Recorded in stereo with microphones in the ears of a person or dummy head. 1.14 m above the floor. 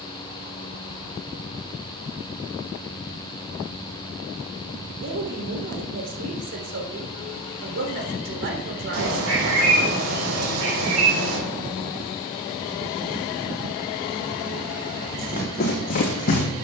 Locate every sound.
5.0 s a woman speaking: 65° right (ahead or behind), 3 m
8.9 s a bird: 80° right, 4.5 m
15.2 s running footsteps: 45° left (ahead or behind), 4 m